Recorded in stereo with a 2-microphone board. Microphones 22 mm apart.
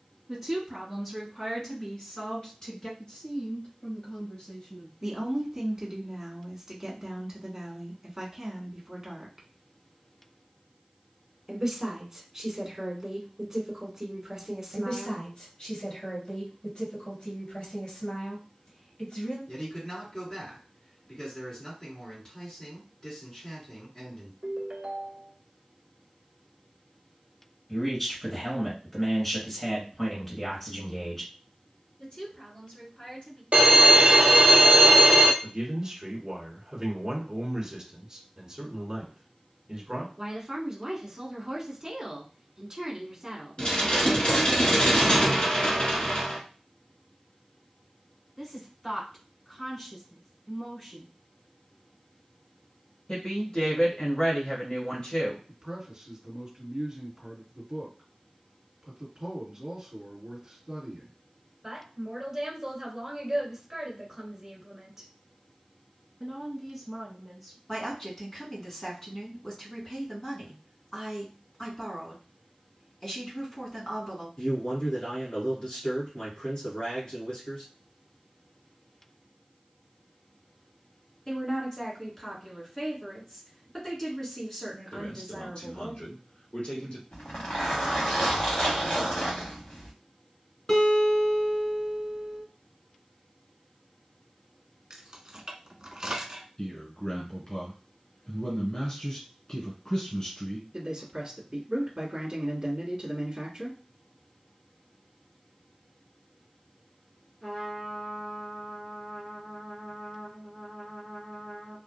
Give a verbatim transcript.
The two problems required to be solved together. It seemed from the conversation. The only thing to do now is to get down to the valley, if I can, before dark. And besides, she said hurriedly, with difficulty repressing a smile. And besides, she said hurriedly, with difficulty repressing a smile. It's really... Yet he could not go back, because there is nothing more enticing, disenchanting, and... In He reached for the helmet, but the man shook his head, pointing to the oxygen gauge. The two problems required to be... A given straight wire having one ohm resistance and certain length is brought... Why, the farmer's wife has sold her horse's tail and turned in her saddle. This is thought, consciousness, emotion. Hippie, David, and Reddy have a new one too. The preface is the most amusing part of the book, but the poems also are worth studying. But mortal damsels have long ago discarded the clumsy implement. And on these monuments... My object in coming this afternoon was to repay the money I I borrowed. And she drew forth an envelope. You wonder that I am a little disturbed, my prince of rags and whiskers? They were not exactly popular favorites, but they did receive certain the undesirable... The two hundred were taken to... Dear Grandpapa, and when the masters give a Christmas tree... Did they suppress the beetroot by granting an indemnity to the manufacturer?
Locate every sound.
0.3 s a woman speaking: 5° right (ahead or behind), 1.5 m; by 2.9 s 40° left (ahead or behind), 1.7 m
3.0 s a woman speaking: 45° left (ahead or behind), 1.7 m
5.0 s a woman speaking: 20° right (ahead or behind), 1.2 m
11.5 s a woman speaking: 20° right (ahead or behind), 1.5 m
14.7 s a woman speaking: 45° left (ahead or behind), 2 m
19.5 s a man speaking: 30° left (ahead or behind), 2.0 m
24.4 s a ringtone: 40° right (ahead or behind), 0.7 m
27.7 s a man speaking: 10° left (ahead or behind), 1.7 m
32.0 s a woman speaking: 40° left (ahead or behind), 2 m
33.5 s a violin: 75° right (ahead or behind), 0.8 m
35.4 s a man speaking: 30° right (ahead or behind), 1.4 m
40.2 s a woman speaking: 25° right (ahead or behind), 1.1 m
43.6 s dishes clattering: 40° left (ahead or behind), 1.1 m
48.4 s a woman speaking: 15° left (ahead or behind), 1.0 m
53.1 s a woman speaking: 35° left (ahead or behind), 1.8 m
55.5 s a man speaking: 30° right (ahead or behind), 1.7 m
61.6 s a woman speaking: 20° right (ahead or behind), 1.7 m
66.2 s a woman speaking: 5° left (ahead or behind), 1.5 m
67.7 s a woman speaking: 25° left (ahead or behind), 1.5 m
74.4 s a man speaking: 45° left (ahead or behind), 1.8 m
81.3 s a woman speaking: 15° left (ahead or behind), 1.4 m
84.9 s a man speaking: 60° left (ahead or behind), 2 m
87.1 s a zipper: 60° left (ahead or behind), 1.9 m
90.7 s a guitar: 30° left (ahead or behind), 1.2 m
94.9 s keys jangling: 30° right (ahead or behind), 0.8 m
96.6 s a man speaking: 30° left (ahead or behind), 1.3 m
100.7 s a man speaking: 25° right (ahead or behind), 1.1 m
107.4 s a trumpet: 25° left (ahead or behind), 1.9 m